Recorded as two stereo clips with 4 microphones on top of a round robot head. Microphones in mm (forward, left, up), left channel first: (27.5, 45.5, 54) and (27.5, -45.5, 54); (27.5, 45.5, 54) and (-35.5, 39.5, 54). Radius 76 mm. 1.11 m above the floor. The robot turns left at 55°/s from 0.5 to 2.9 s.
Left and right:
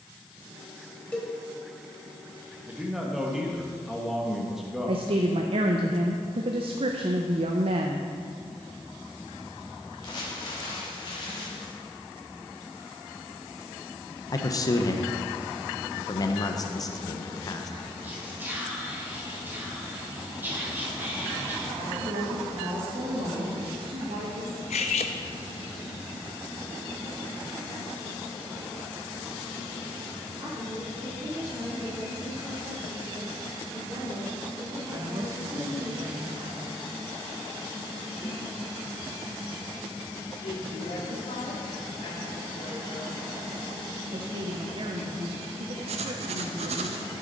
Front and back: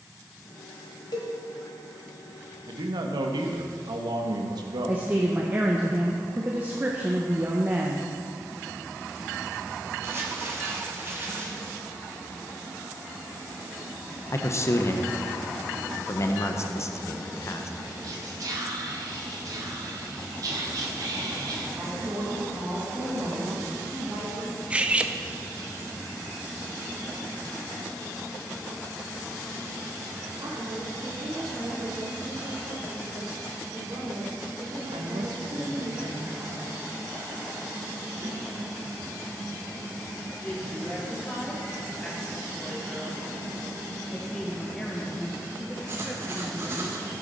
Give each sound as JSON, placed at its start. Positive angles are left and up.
{"t": 1.1, "sound": "a cowbell", "azimuth_deg": 15, "distance_m": 1.5}
{"t": 2.7, "sound": "a man speaking", "azimuth_deg": -165, "distance_m": 1.3}
{"t": 4.9, "sound": "a woman speaking", "azimuth_deg": -105, "distance_m": 0.7}
{"t": 10.0, "sound": "crumpling", "azimuth_deg": 135, "distance_m": 2.5}
{"t": 14.3, "sound": "a man speaking", "azimuth_deg": 45, "distance_m": 0.9}
{"t": 18.0, "sound": "whispering", "azimuth_deg": -160, "distance_m": 1.3}
{"t": 21.8, "sound": "a woman speaking", "azimuth_deg": -105, "distance_m": 2.5}
{"t": 24.7, "sound": "cutlery clinking", "azimuth_deg": 115, "distance_m": 0.5}
{"t": 30.4, "sound": "a woman speaking", "azimuth_deg": -150, "distance_m": 3.0}
{"t": 34.9, "sound": "a woman speaking", "azimuth_deg": -155, "distance_m": 1.2}
{"t": 38.2, "sound": "a snare drum", "azimuth_deg": 180, "distance_m": 2.5}
{"t": 40.4, "sound": "a woman speaking", "azimuth_deg": 80, "distance_m": 3.0}
{"t": 44.1, "sound": "a woman speaking", "azimuth_deg": -75, "distance_m": 0.8}
{"t": 45.9, "sound": "writing", "azimuth_deg": -110, "distance_m": 0.6}